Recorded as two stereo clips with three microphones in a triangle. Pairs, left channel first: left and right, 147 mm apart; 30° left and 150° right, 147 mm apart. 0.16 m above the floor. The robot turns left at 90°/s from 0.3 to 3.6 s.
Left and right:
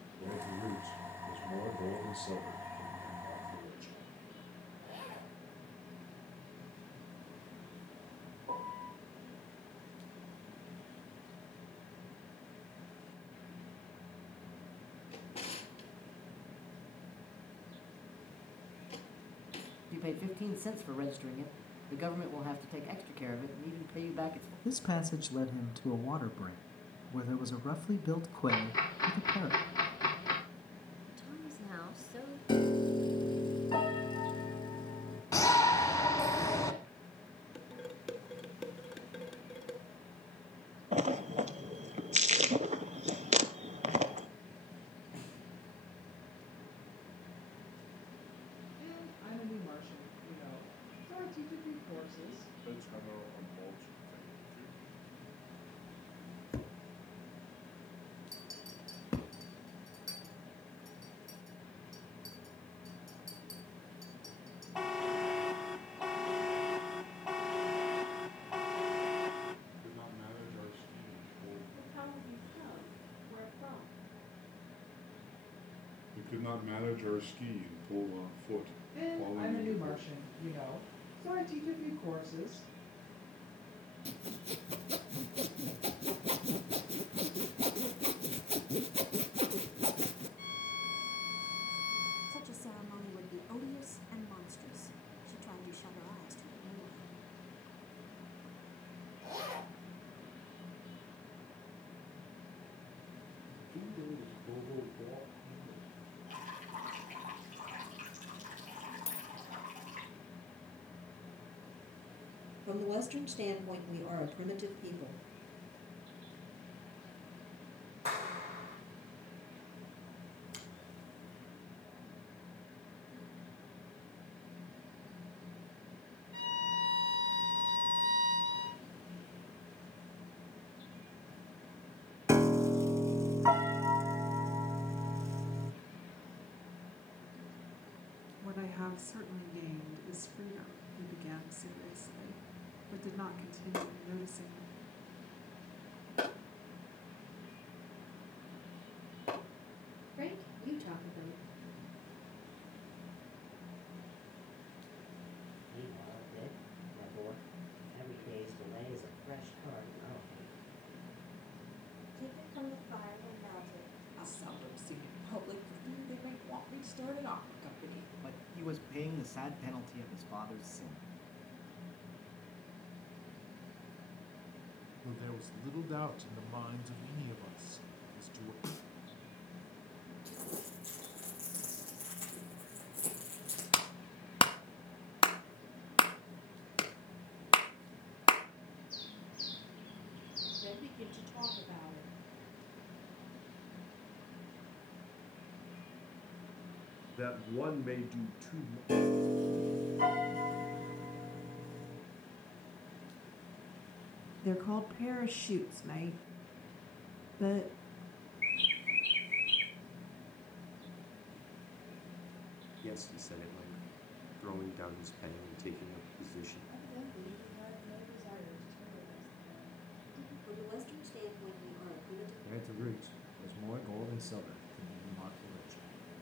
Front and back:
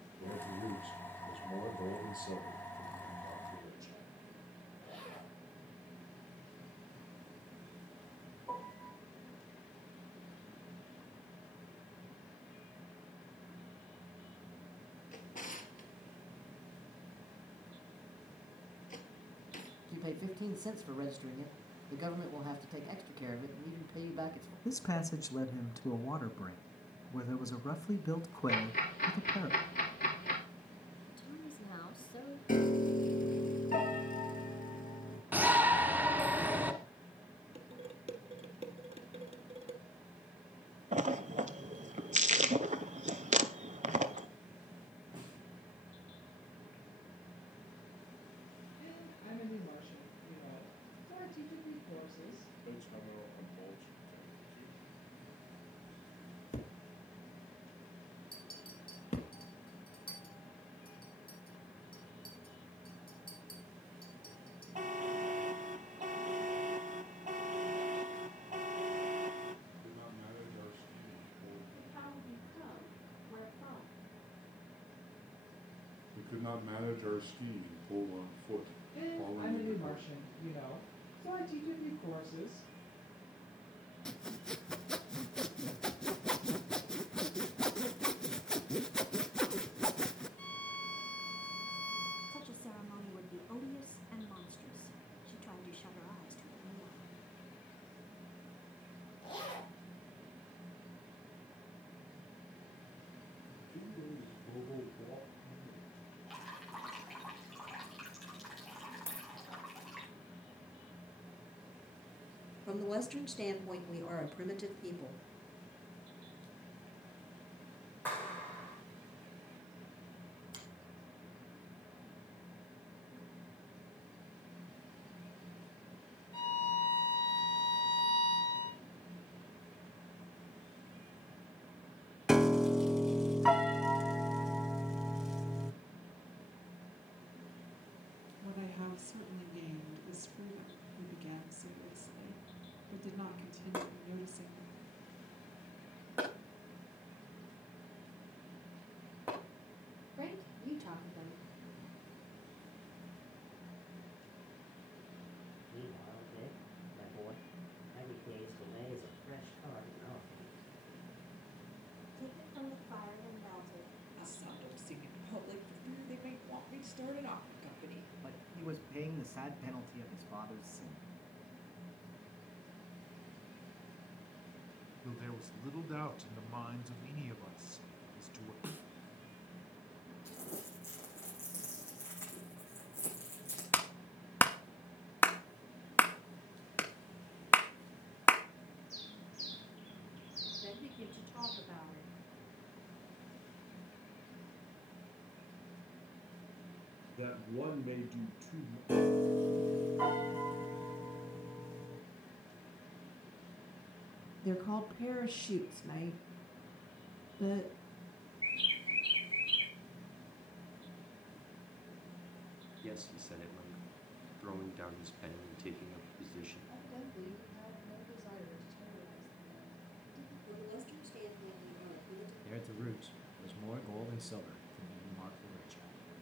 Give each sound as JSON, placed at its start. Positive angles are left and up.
{"t": 0.2, "sound": "a man speaking", "azimuth_deg": -150, "distance_m": 5.0}
{"t": 4.8, "sound": "a zipper", "azimuth_deg": -50, "distance_m": 8.0}
{"t": 8.5, "sound": "a piano", "azimuth_deg": -60, "distance_m": 3.5}
{"t": 15.1, "sound": "a drawer", "azimuth_deg": 50, "distance_m": 1.3}
{"t": 19.9, "sound": "a man speaking", "azimuth_deg": -150, "distance_m": 1.7}
{"t": 24.6, "sound": "a man speaking", "azimuth_deg": 70, "distance_m": 1.1}
{"t": 28.5, "sound": "ticking", "azimuth_deg": 25, "distance_m": 4.0}
{"t": 31.1, "sound": "a woman speaking", "azimuth_deg": -10, "distance_m": 1.5}
{"t": 32.5, "sound": "a piano", "azimuth_deg": 35, "distance_m": 1.6}
{"t": 35.3, "sound": "a shout", "azimuth_deg": 140, "distance_m": 1.4}
{"t": 37.5, "sound": "dishes clattering", "azimuth_deg": 180, "distance_m": 1.3}
{"t": 40.9, "sound": "a splash", "azimuth_deg": -120, "distance_m": 0.7}
{"t": 45.1, "sound": "a snare drum", "azimuth_deg": -90, "distance_m": 4.5}
{"t": 48.8, "sound": "a woman speaking", "azimuth_deg": 30, "distance_m": 2.0}
{"t": 52.7, "sound": "hammering", "azimuth_deg": 25, "distance_m": 2.0}
{"t": 58.3, "sound": "a clink", "azimuth_deg": -25, "distance_m": 4.5}
{"t": 64.8, "sound": "a buzzer", "azimuth_deg": -175, "distance_m": 0.6}
{"t": 69.7, "sound": "a man speaking", "azimuth_deg": -135, "distance_m": 5.0}
{"t": 71.8, "sound": "a woman speaking", "azimuth_deg": -50, "distance_m": 6.0}
{"t": 76.2, "sound": "a man speaking", "azimuth_deg": -95, "distance_m": 3.0}
{"t": 78.9, "sound": "a woman speaking", "azimuth_deg": -20, "distance_m": 5.0}
{"t": 84.0, "sound": "sawing", "azimuth_deg": -55, "distance_m": 0.8}
{"t": 90.4, "sound": "a violin", "azimuth_deg": 110, "distance_m": 0.8}
{"t": 92.3, "sound": "a woman speaking", "azimuth_deg": 95, "distance_m": 1.5}
{"t": 99.2, "sound": "a zipper", "azimuth_deg": -25, "distance_m": 4.5}
{"t": 103.6, "sound": "a man speaking", "azimuth_deg": -30, "distance_m": 6.0}
{"t": 106.3, "sound": "dripping", "azimuth_deg": -60, "distance_m": 6.5}
{"t": 109.1, "sound": "a dropped coin", "azimuth_deg": 140, "distance_m": 1.1}
{"t": 112.7, "sound": "a woman speaking", "azimuth_deg": -55, "distance_m": 2.5}
{"t": 118.0, "sound": "a clap", "azimuth_deg": -45, "distance_m": 8.0}
{"t": 120.5, "sound": "a finger snap", "azimuth_deg": -95, "distance_m": 3.0}
{"t": 126.3, "sound": "a violin", "azimuth_deg": -30, "distance_m": 8.5}
{"t": 132.3, "sound": "a piano", "azimuth_deg": -70, "distance_m": 0.8}
{"t": 138.4, "sound": "a woman speaking", "azimuth_deg": -160, "distance_m": 2.0}
{"t": 143.7, "sound": "chopping", "azimuth_deg": -75, "distance_m": 8.0}
{"t": 150.2, "sound": "a woman speaking", "azimuth_deg": -85, "distance_m": 7.0}
{"t": 155.7, "sound": "a man speaking", "azimuth_deg": -45, "distance_m": 8.0}
{"t": 162.2, "sound": "a woman speaking", "azimuth_deg": -80, "distance_m": 8.0}
{"t": 164.2, "sound": "a woman speaking", "azimuth_deg": -145, "distance_m": 3.0}
{"t": 168.2, "sound": "a man speaking", "azimuth_deg": 175, "distance_m": 1.2}
{"t": 175.0, "sound": "a man speaking", "azimuth_deg": -70, "distance_m": 1.2}
{"t": 178.6, "sound": "a snare drum", "azimuth_deg": 145, "distance_m": 0.8}
{"t": 180.2, "sound": "crumpling", "azimuth_deg": -40, "distance_m": 7.5}
{"t": 183.7, "sound": "a clap", "azimuth_deg": 95, "distance_m": 1.0}
{"t": 188.9, "sound": "a bird", "azimuth_deg": -10, "distance_m": 5.0}
{"t": 190.6, "sound": "a woman speaking", "azimuth_deg": -75, "distance_m": 2.5}
{"t": 197.2, "sound": "a man speaking", "azimuth_deg": 175, "distance_m": 2.0}
{"t": 198.9, "sound": "a piano", "azimuth_deg": -75, "distance_m": 6.0}
{"t": 204.4, "sound": "a woman speaking", "azimuth_deg": 30, "distance_m": 1.1}
{"t": 208.4, "sound": "a bird", "azimuth_deg": 165, "distance_m": 1.1}
{"t": 212.8, "sound": "a man speaking", "azimuth_deg": 135, "distance_m": 1.3}
{"t": 216.7, "sound": "a woman speaking", "azimuth_deg": -60, "distance_m": 6.5}
{"t": 220.5, "sound": "a woman speaking", "azimuth_deg": -160, "distance_m": 4.5}
{"t": 222.4, "sound": "a man speaking", "azimuth_deg": -60, "distance_m": 1.1}